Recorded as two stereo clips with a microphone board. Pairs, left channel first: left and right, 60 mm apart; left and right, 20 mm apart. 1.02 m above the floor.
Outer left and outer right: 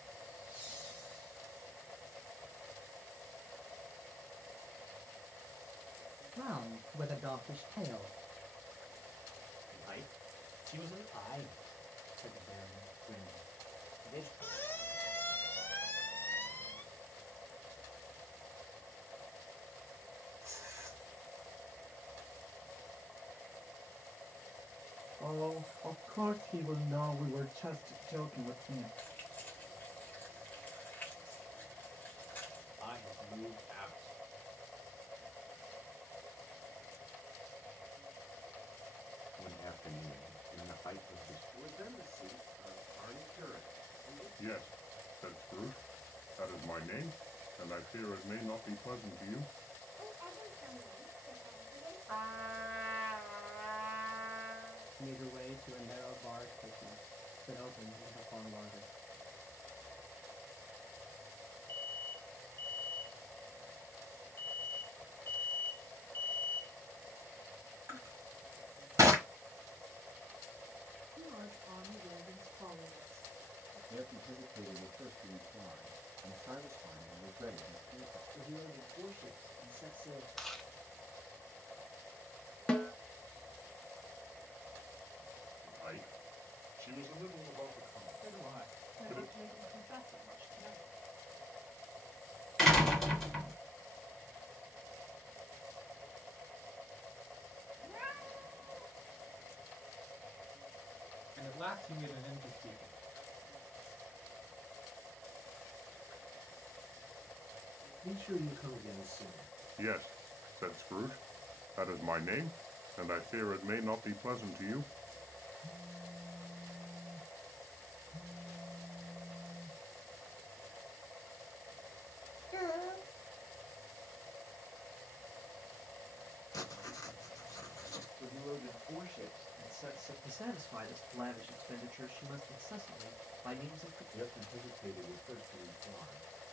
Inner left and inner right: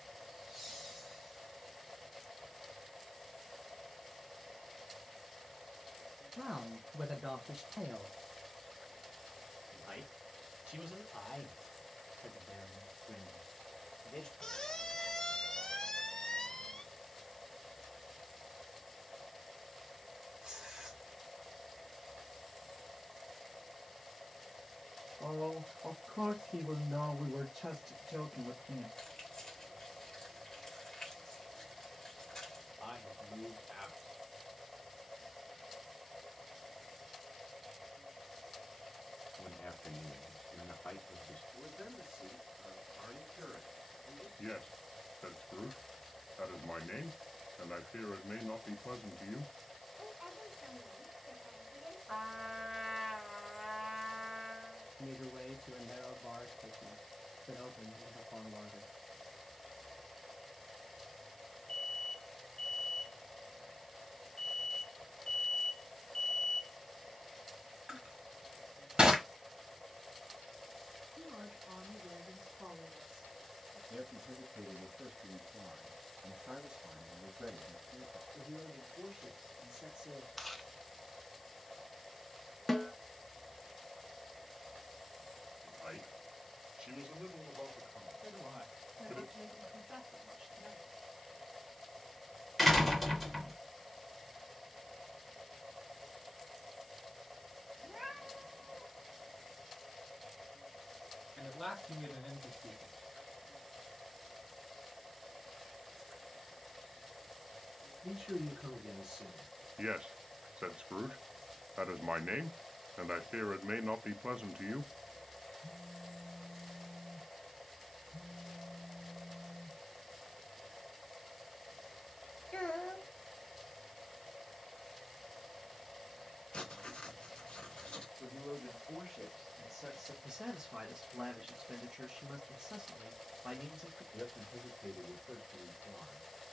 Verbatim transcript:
Brown with a dogfish tail. Right. She was an eye, said the Baron, grinning. Did Oh, of course he will know we were just joking with him. I have moved out. One afternoon, when the fight was just... Within the seat of Arnie Curran. Yes, that's true. That is my name, and I fear it may not be pleasant to you. Made her way to a narrow bar station that opened into far water. Two large army wagons followed us. The captain hesitated at first to reply, and Cyrus Harding regretted his answer. We loaded four ships and set sail. Height. She was a little above the common. So do I. I ought to make him confess that much tonight. And at last he made an end to speaking. Be sure you come again soon. Yes, said Scrooge. That is my name, and I fear it may not be pleasant to you. So he loaded four ships and set sail. To satisfy this lavish expenditure, she must incessantly, by means of... The captain hesitated at first to reply,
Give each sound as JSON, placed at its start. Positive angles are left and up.
{"t": 0.3, "sound": "laughter", "side_deg": -25, "distance_m": 1.0}
{"t": 6.4, "sound": "a man speaking", "side_deg": -25, "distance_m": 0.6}
{"t": 9.7, "sound": "a man speaking", "side_deg": -60, "distance_m": 1.6}
{"t": 11.1, "sound": "a man speaking", "side_deg": 40, "distance_m": 0.8}
{"t": 14.4, "sound": "a squeak", "side_deg": 35, "distance_m": 0.5}
{"t": 20.4, "sound": "tearing paper", "side_deg": -55, "distance_m": 2.0}
{"t": 25.2, "sound": "a man speaking", "side_deg": -15, "distance_m": 0.9}
{"t": 29.0, "sound": "keys jangling", "side_deg": 25, "distance_m": 1.1}
{"t": 32.8, "sound": "a man speaking", "side_deg": 0, "distance_m": 1.4}
{"t": 39.4, "sound": "a man speaking", "side_deg": 80, "distance_m": 0.9}
{"t": 41.5, "sound": "a man speaking", "side_deg": -50, "distance_m": 2.0}
{"t": 44.4, "sound": "a man speaking", "side_deg": 45, "distance_m": 0.5}
{"t": 50.0, "sound": "a woman speaking", "side_deg": -45, "distance_m": 1.6}
{"t": 52.1, "sound": "a trumpet", "side_deg": 5, "distance_m": 1.6}
{"t": 55.0, "sound": "a man speaking", "side_deg": 10, "distance_m": 0.6}
{"t": 61.7, "sound": "an alarm", "side_deg": 35, "distance_m": 0.7}
{"t": 67.9, "sound": "crushing", "side_deg": -55, "distance_m": 1.2}
{"t": 71.2, "sound": "a woman speaking", "side_deg": -50, "distance_m": 1.9}
{"t": 73.9, "sound": "a man speaking", "side_deg": -50, "distance_m": 0.9}
{"t": 78.3, "sound": "a man speaking", "side_deg": -30, "distance_m": 1.8}
{"t": 80.4, "sound": "chewing", "side_deg": 5, "distance_m": 0.5}
{"t": 82.7, "sound": "a snare drum", "side_deg": 15, "distance_m": 0.7}
{"t": 85.6, "sound": "a man speaking", "side_deg": -50, "distance_m": 1.9}
{"t": 88.2, "sound": "a woman speaking", "side_deg": -35, "distance_m": 1.5}
{"t": 92.6, "sound": "a door slam", "side_deg": 5, "distance_m": 1.4}
{"t": 97.8, "sound": "a cat meowing", "side_deg": -10, "distance_m": 1.0}
{"t": 101.4, "sound": "a man speaking", "side_deg": -5, "distance_m": 2.5}
{"t": 108.0, "sound": "a man speaking", "side_deg": -40, "distance_m": 1.0}
{"t": 109.8, "sound": "a man speaking", "side_deg": -50, "distance_m": 0.5}
{"t": 115.6, "sound": "a phone buzzing", "side_deg": -15, "distance_m": 0.6}
{"t": 122.5, "sound": "a child speaking", "side_deg": 80, "distance_m": 0.7}
{"t": 126.5, "sound": "writing", "side_deg": 70, "distance_m": 0.9}
{"t": 128.2, "sound": "a man speaking", "side_deg": -10, "distance_m": 1.7}
{"t": 130.2, "sound": "a man speaking", "side_deg": -30, "distance_m": 0.7}
{"t": 134.1, "sound": "a man speaking", "side_deg": 15, "distance_m": 1.2}